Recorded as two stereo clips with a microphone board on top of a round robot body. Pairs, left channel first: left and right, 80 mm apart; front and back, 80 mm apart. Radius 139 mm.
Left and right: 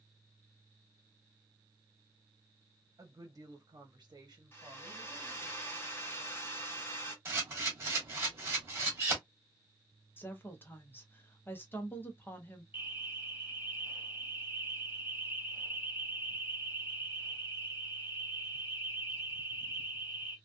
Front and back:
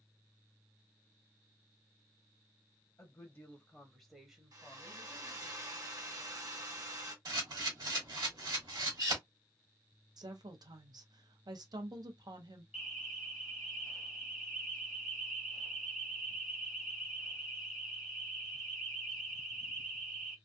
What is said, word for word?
A good deal of conversation followed. Several times I stumbled upon him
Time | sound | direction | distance
3.0 | a woman speaking | 45° right | 1.0 m
4.5 | a hair dryer | 150° left | 1.7 m
7.2 | a camera shutter | 150° right | 1.3 m
10.2 | a woman speaking | 155° left | 0.8 m
12.7 | an alarm | 110° right | 1.6 m